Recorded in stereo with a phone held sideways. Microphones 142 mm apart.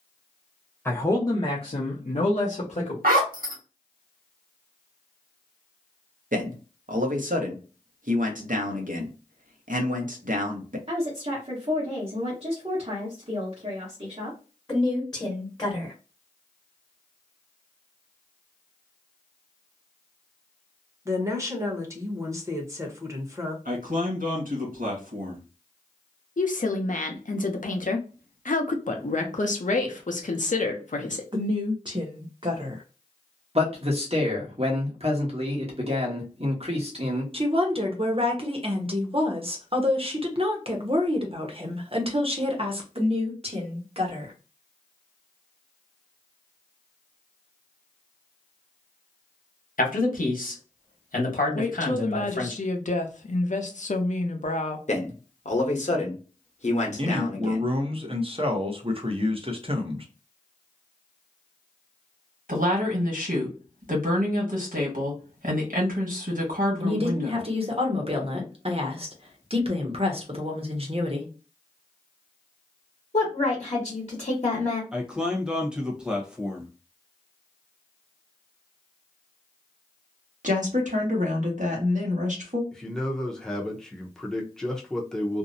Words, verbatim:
I hold the maxim no less applicable. Then, all of a sudden, he went down again, and went down ba- I was at Stratford four days and went just four times to the old curiosity shop. The new tin gutter. Their nationality, once they had set foot in France. I climbed onto the platform. You silly man, answered the painter. How could what reckless Rafe was considered for his the new tin gutter? But the stare, when presently it began, increased in... She wondered where Raggedy Andy was, although she did not get worried about him until she had asked the new tin gutter. After the peace, and the pardon Wait of Camden by the French... Wait till the majesty of death invests so mean a brow. Then, all of a sudden, he went In down again. Were rooms and cells which were used as tombs. The ladder in the chute, the burning of the stable, and the entrance through the card room window. You didn't have to use the automobile net? I asked, deeply impressed with the woman's ingenuity. What right had you to take that map? I climbed onto the platform. Jasper turned around at that and then rushed forward. If you know those habits, you can predict just what they will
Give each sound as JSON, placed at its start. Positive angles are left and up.
{"t": 0.8, "sound": "a man speaking", "side_deg": 15, "distance_m": 0.8}
{"t": 3.0, "sound": "a zipper", "side_deg": -80, "distance_m": 0.8}
{"t": 6.3, "sound": "a man speaking", "side_deg": -70, "distance_m": 0.7}
{"t": 10.9, "sound": "a woman speaking", "side_deg": -45, "distance_m": 0.9}
{"t": 14.7, "sound": "a woman speaking", "side_deg": 30, "distance_m": 0.9}
{"t": 21.1, "sound": "a woman speaking", "side_deg": -20, "distance_m": 0.8}
{"t": 23.6, "sound": "a man speaking", "side_deg": -75, "distance_m": 1.4}
{"t": 26.4, "sound": "a woman speaking", "side_deg": 65, "distance_m": 0.6}
{"t": 28.9, "sound": "a woman speaking", "side_deg": 60, "distance_m": 0.6}
{"t": 31.3, "sound": "a woman speaking", "side_deg": -35, "distance_m": 0.5}
{"t": 33.5, "sound": "a man speaking", "side_deg": -45, "distance_m": 1.0}
{"t": 37.3, "sound": "a woman speaking", "side_deg": -40, "distance_m": 0.7}
{"t": 43.0, "sound": "a woman speaking", "side_deg": -45, "distance_m": 1.1}
{"t": 49.8, "sound": "a man speaking", "side_deg": 75, "distance_m": 1.0}
{"t": 51.5, "sound": "a woman speaking", "side_deg": 60, "distance_m": 0.6}
{"t": 54.9, "sound": "a man speaking", "side_deg": 55, "distance_m": 0.9}
{"t": 57.0, "sound": "a man speaking", "side_deg": -40, "distance_m": 0.7}
{"t": 62.5, "sound": "a woman speaking", "side_deg": -80, "distance_m": 1.4}
{"t": 66.8, "sound": "a woman speaking", "side_deg": -45, "distance_m": 0.8}
{"t": 73.1, "sound": "a woman speaking", "side_deg": 50, "distance_m": 0.8}
{"t": 74.9, "sound": "a man speaking", "side_deg": -5, "distance_m": 0.9}
{"t": 80.4, "sound": "a woman speaking", "side_deg": -60, "distance_m": 1.0}
{"t": 82.7, "sound": "a man speaking", "side_deg": 5, "distance_m": 0.6}